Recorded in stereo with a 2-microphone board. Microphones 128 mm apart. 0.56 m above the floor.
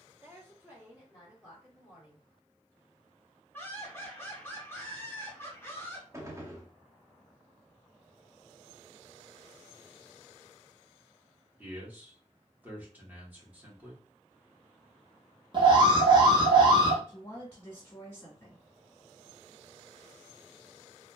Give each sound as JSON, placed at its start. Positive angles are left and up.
{"t": 0.2, "sound": "a woman speaking", "side_deg": -15, "distance_m": 0.9}
{"t": 3.5, "sound": "laughter", "side_deg": 20, "distance_m": 1.2}
{"t": 6.1, "sound": "a gunshot", "side_deg": -25, "distance_m": 0.7}
{"t": 11.6, "sound": "a man speaking", "side_deg": -10, "distance_m": 1.2}
{"t": 15.5, "sound": "an alarm", "side_deg": -35, "distance_m": 0.9}
{"t": 17.1, "sound": "a woman speaking", "side_deg": 20, "distance_m": 1.2}